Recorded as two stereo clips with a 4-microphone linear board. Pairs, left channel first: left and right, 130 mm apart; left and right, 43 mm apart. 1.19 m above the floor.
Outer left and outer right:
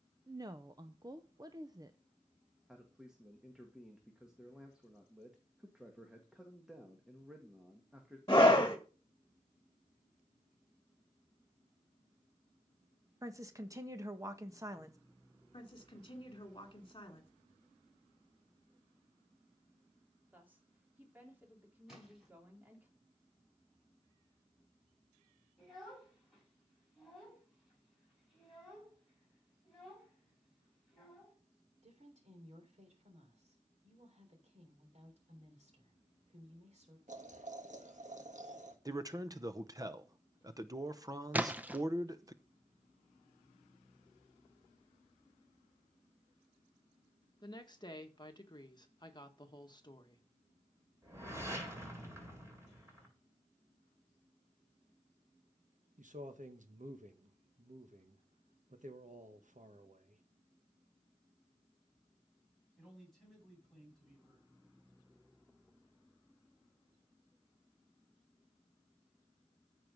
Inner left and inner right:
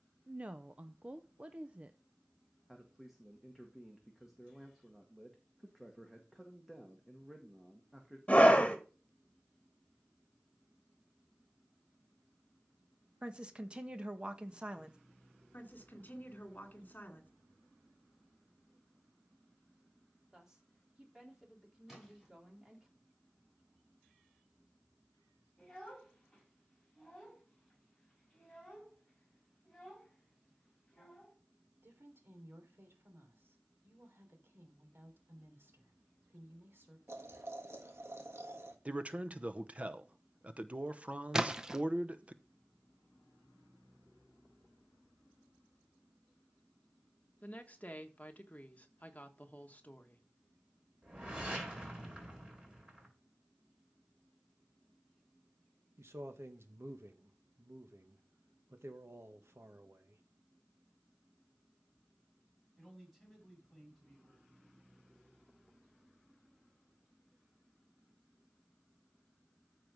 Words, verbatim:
No, uncle, what is it? A policeman intervened because their lamps were not lit. Hoopdriver had cut him down and ridden on after. Frances continued her walk in silence. Frances continued her walk in silence. Thus, he benefited the community going and. No. No. No. No. No. Different in your fate from us, you will have a king without a minister, whom you may serve. They returned to the hotel. At the door, Franz ordered the. The next day, by degrees, I got the whole story. You saw things moving, moving, but they were all far away. And only timidly claimed to be heard.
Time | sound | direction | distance
0.3 | a woman speaking | 30° right (ahead or behind) | 0.6 m
2.7 | a man speaking | 5° right (ahead or behind) | 1.6 m
8.3 | a scream | 20° left (ahead or behind) | 1.5 m
13.2 | a woman speaking | 25° right (ahead or behind) | 1.3 m
15.5 | a woman speaking | 40° left (ahead or behind) | 2.5 m
20.3 | a woman speaking | 15° right (ahead or behind) | 3.5 m
21.9 | a splash | 5° right (ahead or behind) | 7.5 m
25.6 | a child speaking | centre (ahead or behind) | 7 m
31.8 | a woman speaking | 60° right (ahead or behind) | 3 m
37.1 | boiling | 70° right (ahead or behind) | 1.5 m
38.9 | a man speaking | 30° right (ahead or behind) | 0.8 m
41.3 | a splash | 10° right (ahead or behind) | 0.7 m
47.4 | a woman speaking | 35° left (ahead or behind) | 1.4 m
51.0 | a whoosh | 20° right (ahead or behind) | 4 m
56.0 | a man speaking | 75° right (ahead or behind) | 1.3 m
62.8 | a man speaking | centre (ahead or behind) | 7.5 m